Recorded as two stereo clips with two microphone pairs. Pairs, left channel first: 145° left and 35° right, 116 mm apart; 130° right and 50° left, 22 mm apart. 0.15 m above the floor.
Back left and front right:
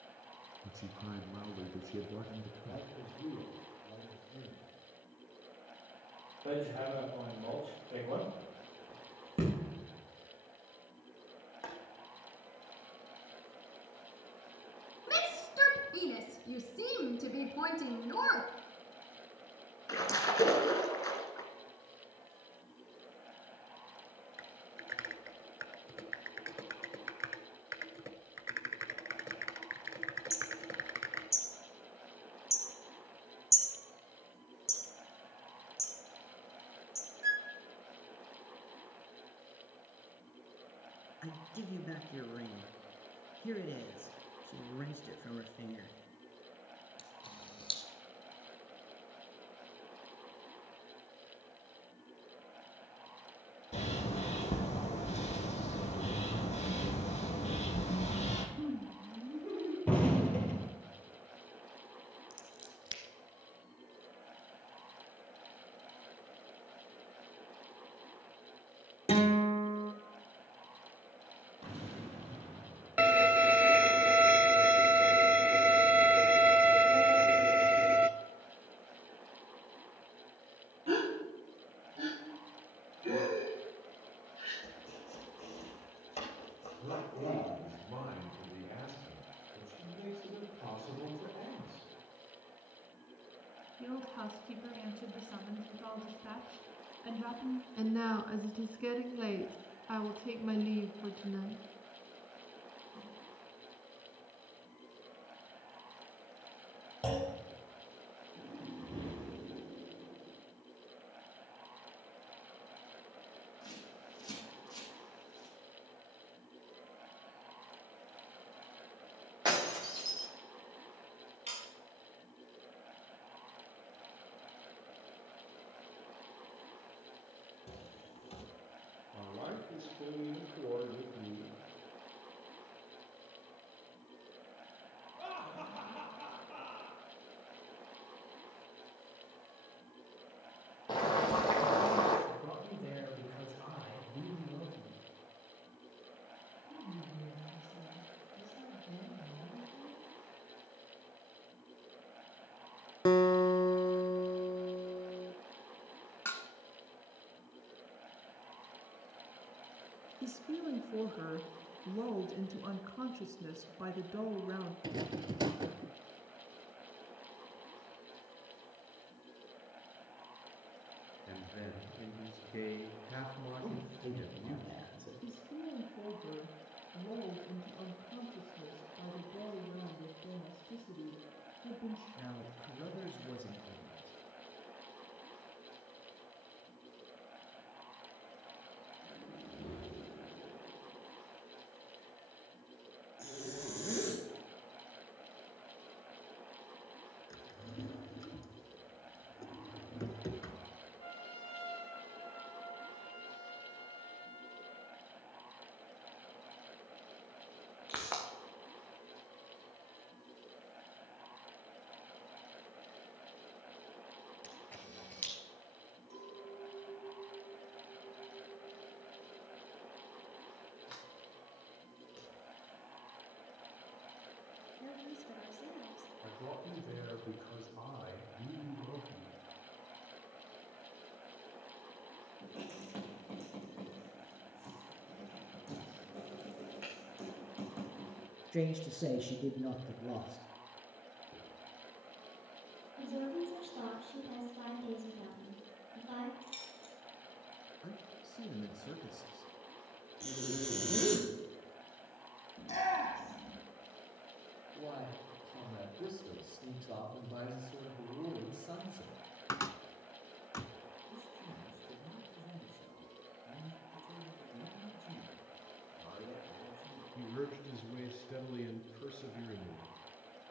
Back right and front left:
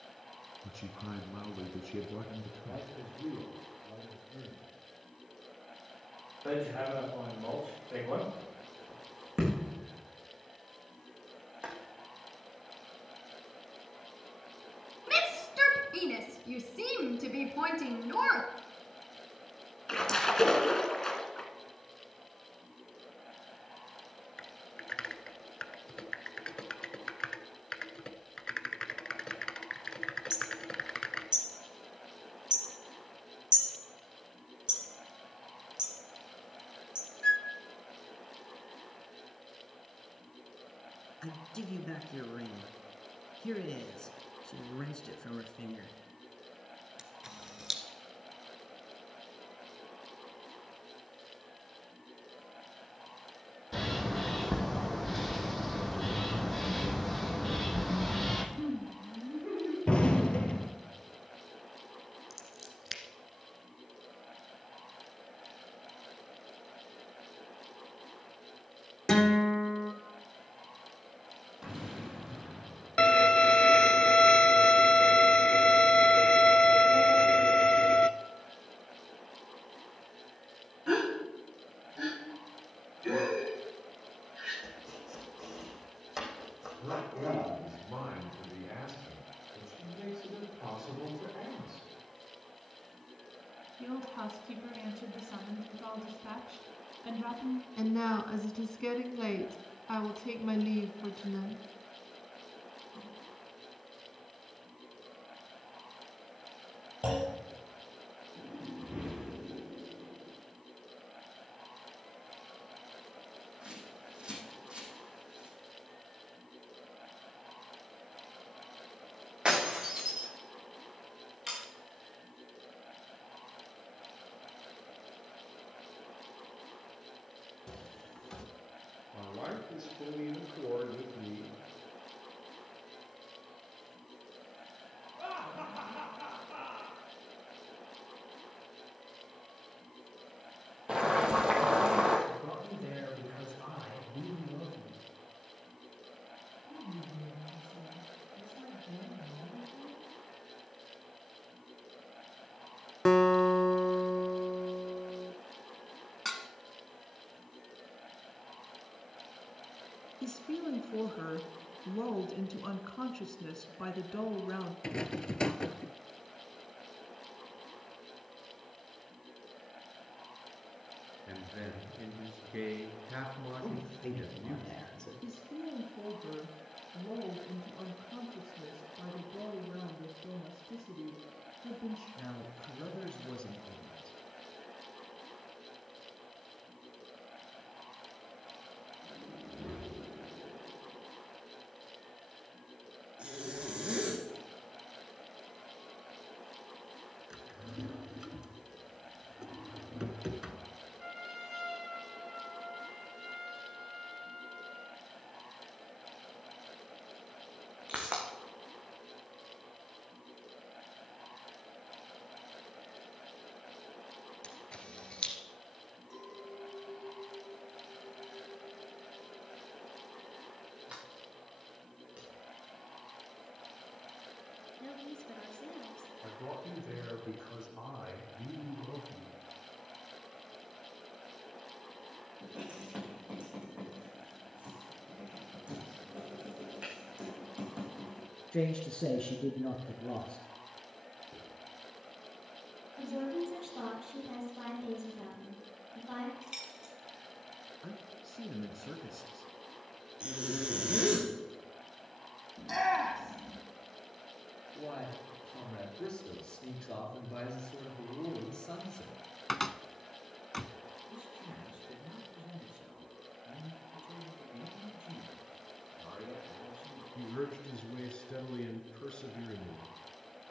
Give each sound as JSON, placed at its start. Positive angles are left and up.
{"t": 0.6, "sound": "a man speaking", "azimuth_deg": -35, "distance_m": 1.2}
{"t": 2.6, "sound": "a man speaking", "azimuth_deg": 115, "distance_m": 4.0}
{"t": 6.5, "sound": "hammering", "azimuth_deg": -5, "distance_m": 6.0}
{"t": 11.6, "sound": "boiling", "azimuth_deg": 80, "distance_m": 3.5}
{"t": 15.1, "sound": "a shout", "azimuth_deg": 150, "distance_m": 1.2}
{"t": 19.9, "sound": "a splash", "azimuth_deg": -175, "distance_m": 1.7}
{"t": 24.4, "sound": "typing on a keyboard", "azimuth_deg": -90, "distance_m": 0.7}
{"t": 30.3, "sound": "hammering", "azimuth_deg": 85, "distance_m": 2.5}
{"t": 37.2, "sound": "a flute", "azimuth_deg": -95, "distance_m": 0.6}
{"t": 41.2, "sound": "a man speaking", "azimuth_deg": -155, "distance_m": 1.3}
{"t": 47.0, "sound": "a camera shutter", "azimuth_deg": 120, "distance_m": 1.4}
{"t": 53.7, "sound": "a bird", "azimuth_deg": 150, "distance_m": 1.8}
{"t": 58.5, "sound": "laughter", "azimuth_deg": 20, "distance_m": 7.5}
{"t": 59.9, "sound": "an explosion", "azimuth_deg": -140, "distance_m": 2.0}
{"t": 62.3, "sound": "scissors", "azimuth_deg": -20, "distance_m": 1.4}
{"t": 69.1, "sound": "a guitar", "azimuth_deg": 175, "distance_m": 3.0}
{"t": 71.6, "sound": "an explosion", "azimuth_deg": -10, "distance_m": 6.0}
{"t": 73.0, "sound": "a violin", "azimuth_deg": -110, "distance_m": 0.5}
{"t": 80.9, "sound": "a gasp", "azimuth_deg": -5, "distance_m": 5.5}
{"t": 84.6, "sound": "chopping", "azimuth_deg": 125, "distance_m": 4.5}
{"t": 86.8, "sound": "a man speaking", "azimuth_deg": -5, "distance_m": 7.5}
{"t": 93.8, "sound": "a woman speaking", "azimuth_deg": 25, "distance_m": 1.7}
{"t": 97.8, "sound": "a woman speaking", "azimuth_deg": -95, "distance_m": 1.1}
{"t": 102.9, "sound": "a snare drum", "azimuth_deg": 60, "distance_m": 5.0}
{"t": 107.0, "sound": "a clunk", "azimuth_deg": 60, "distance_m": 5.5}
{"t": 108.3, "sound": "a whoosh", "azimuth_deg": 10, "distance_m": 3.5}
{"t": 113.6, "sound": "a bird", "azimuth_deg": 90, "distance_m": 3.5}
{"t": 119.5, "sound": "breaking glass", "azimuth_deg": 15, "distance_m": 8.5}
{"t": 121.5, "sound": "sawing", "azimuth_deg": -15, "distance_m": 4.5}
{"t": 127.7, "sound": "footsteps", "azimuth_deg": 170, "distance_m": 2.5}
{"t": 129.1, "sound": "a man speaking", "azimuth_deg": -5, "distance_m": 3.0}
{"t": 135.2, "sound": "laughter", "azimuth_deg": 55, "distance_m": 4.0}
{"t": 140.9, "sound": "boiling", "azimuth_deg": 95, "distance_m": 3.0}
{"t": 142.3, "sound": "a man speaking", "azimuth_deg": 40, "distance_m": 5.5}
{"t": 146.7, "sound": "a woman speaking", "azimuth_deg": 55, "distance_m": 6.0}
{"t": 153.1, "sound": "a guitar", "azimuth_deg": 175, "distance_m": 0.5}
{"t": 156.2, "sound": "dishes clattering", "azimuth_deg": 160, "distance_m": 1.0}
{"t": 160.2, "sound": "a woman speaking", "azimuth_deg": -75, "distance_m": 1.2}
{"t": 164.8, "sound": "a rattle", "azimuth_deg": -80, "distance_m": 0.5}
{"t": 171.3, "sound": "a man speaking", "azimuth_deg": 90, "distance_m": 2.0}
{"t": 173.6, "sound": "a man speaking", "azimuth_deg": -75, "distance_m": 3.0}
{"t": 175.2, "sound": "a woman speaking", "azimuth_deg": 120, "distance_m": 1.8}
{"t": 182.2, "sound": "a man speaking", "azimuth_deg": -145, "distance_m": 2.0}
{"t": 189.0, "sound": "a whoosh", "azimuth_deg": 110, "distance_m": 3.5}
{"t": 193.2, "sound": "a zipper", "azimuth_deg": 75, "distance_m": 3.5}
{"t": 197.3, "sound": "a drawer", "azimuth_deg": 100, "distance_m": 1.0}
{"t": 201.0, "sound": "a trumpet", "azimuth_deg": 125, "distance_m": 3.5}
{"t": 207.9, "sound": "a pop", "azimuth_deg": 40, "distance_m": 3.0}
{"t": 214.4, "sound": "a camera shutter", "azimuth_deg": -145, "distance_m": 1.7}
{"t": 216.1, "sound": "a clink", "azimuth_deg": -15, "distance_m": 6.0}
{"t": 220.9, "sound": "a sliding door", "azimuth_deg": 45, "distance_m": 5.0}
{"t": 224.8, "sound": "a woman speaking", "azimuth_deg": -160, "distance_m": 2.5}
{"t": 226.2, "sound": "a man speaking", "azimuth_deg": 5, "distance_m": 4.5}
{"t": 232.4, "sound": "writing", "azimuth_deg": 30, "distance_m": 8.5}
{"t": 238.5, "sound": "a man speaking", "azimuth_deg": -115, "distance_m": 1.6}
{"t": 241.3, "sound": "a dropped coin", "azimuth_deg": 35, "distance_m": 5.0}
{"t": 243.0, "sound": "a woman speaking", "azimuth_deg": -10, "distance_m": 5.0}
{"t": 246.4, "sound": "keys jangling", "azimuth_deg": 110, "distance_m": 2.0}
{"t": 247.8, "sound": "a man speaking", "azimuth_deg": 135, "distance_m": 1.3}
{"t": 250.2, "sound": "a zipper", "azimuth_deg": 60, "distance_m": 3.0}
{"t": 252.6, "sound": "a shout", "azimuth_deg": 140, "distance_m": 5.0}
{"t": 254.8, "sound": "a man speaking", "azimuth_deg": -75, "distance_m": 3.0}
{"t": 259.5, "sound": "a cupboard door", "azimuth_deg": 170, "distance_m": 0.5}
{"t": 261.1, "sound": "a man speaking", "azimuth_deg": 30, "distance_m": 4.5}
{"t": 267.1, "sound": "a man speaking", "azimuth_deg": -140, "distance_m": 2.0}